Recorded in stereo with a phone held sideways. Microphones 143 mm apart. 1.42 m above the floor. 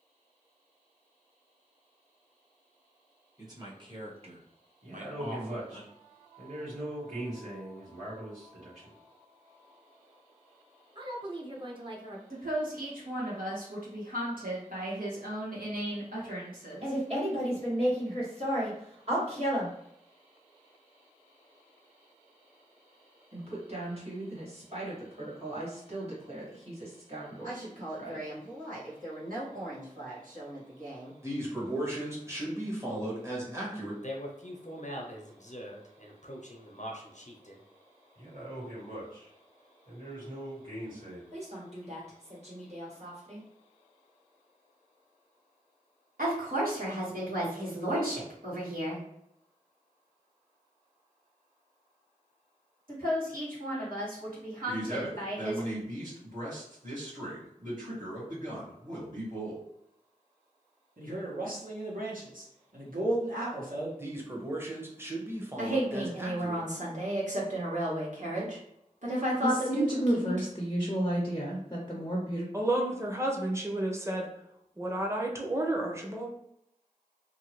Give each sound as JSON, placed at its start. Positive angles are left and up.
{"t": 3.4, "sound": "a man speaking", "side_deg": -25, "distance_m": 1.3}
{"t": 4.8, "sound": "a man speaking", "side_deg": -60, "distance_m": 1.6}
{"t": 10.9, "sound": "a woman speaking", "side_deg": -35, "distance_m": 0.7}
{"t": 12.3, "sound": "a woman speaking", "side_deg": -80, "distance_m": 1.2}
{"t": 16.8, "sound": "a woman speaking", "side_deg": -45, "distance_m": 1.5}
{"t": 23.3, "sound": "a woman speaking", "side_deg": -45, "distance_m": 1.7}
{"t": 27.4, "sound": "a woman speaking", "side_deg": -70, "distance_m": 1.4}
{"t": 31.2, "sound": "a man speaking", "side_deg": -20, "distance_m": 1.2}
{"t": 34.0, "sound": "a man speaking", "side_deg": 60, "distance_m": 0.7}
{"t": 38.1, "sound": "a man speaking", "side_deg": -75, "distance_m": 1.9}
{"t": 41.3, "sound": "a woman speaking", "side_deg": -50, "distance_m": 1.4}
{"t": 46.2, "sound": "a woman speaking", "side_deg": -80, "distance_m": 1.8}
{"t": 52.9, "sound": "a woman speaking", "side_deg": -85, "distance_m": 1.9}
{"t": 54.7, "sound": "a man speaking", "side_deg": -65, "distance_m": 1.6}
{"t": 61.0, "sound": "a man speaking", "side_deg": -80, "distance_m": 1.4}
{"t": 64.0, "sound": "a man speaking", "side_deg": -15, "distance_m": 0.8}
{"t": 65.6, "sound": "a woman speaking", "side_deg": -60, "distance_m": 1.2}
{"t": 69.4, "sound": "a woman speaking", "side_deg": 25, "distance_m": 0.6}
{"t": 72.5, "sound": "a woman speaking", "side_deg": -20, "distance_m": 0.7}